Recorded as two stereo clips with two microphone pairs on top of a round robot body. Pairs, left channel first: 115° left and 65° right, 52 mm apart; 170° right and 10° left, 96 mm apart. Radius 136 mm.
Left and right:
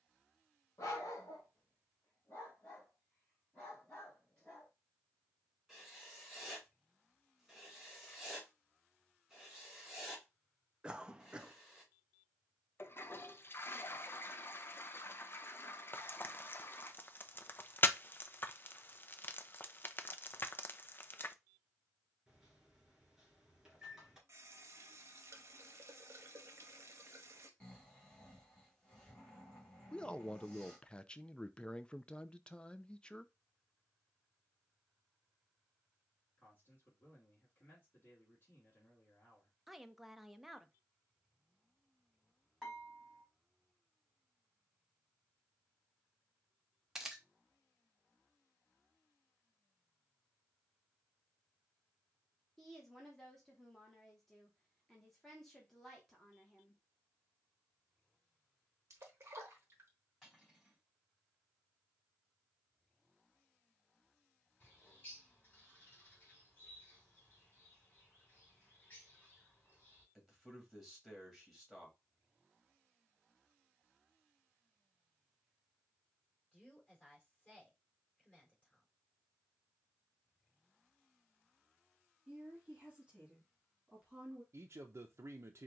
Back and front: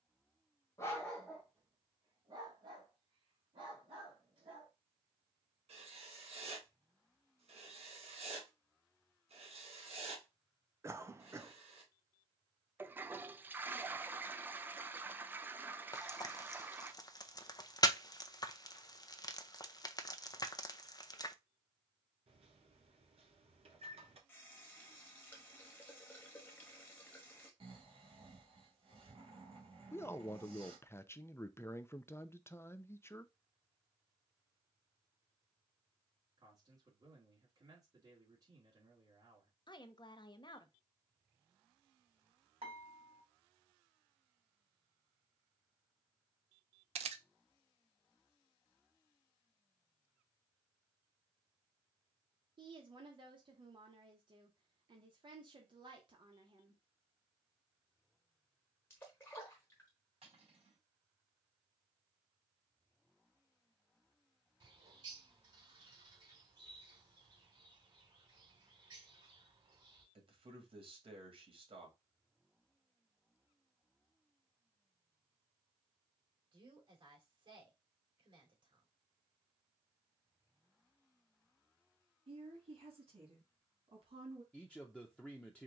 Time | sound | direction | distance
0.8 | a dog barking | 140° left | 0.6 m
5.7 | writing | 20° left | 2.5 m
10.8 | a cough | 10° right | 0.8 m
12.8 | a toilet flushing | 80° left | 0.6 m
15.9 | frying | 155° left | 0.6 m
22.3 | a microwave | 20° left | 2.5 m
24.3 | a running tap | 95° right | 0.9 m
27.6 | snoring | 35° left | 1.4 m
29.9 | a man speaking | 165° left | 0.6 m
36.4 | a man speaking | 65° left | 2.5 m
39.7 | a woman speaking | 150° right | 0.8 m
42.6 | dishes clattering | 30° left | 2.5 m
47.0 | a camera shutter | 15° left | 0.5 m
52.6 | a woman speaking | 35° left | 1.1 m
58.9 | a splash | 100° right | 0.9 m
60.2 | cutlery clinking | 30° left | 2.5 m
64.6 | a bird | 55° left | 3 m
70.2 | a man speaking | 30° left | 2.5 m
76.5 | a woman speaking | 45° left | 2.5 m
82.3 | a woman speaking | 15° left | 1.9 m
84.5 | a man speaking | 95° right | 0.6 m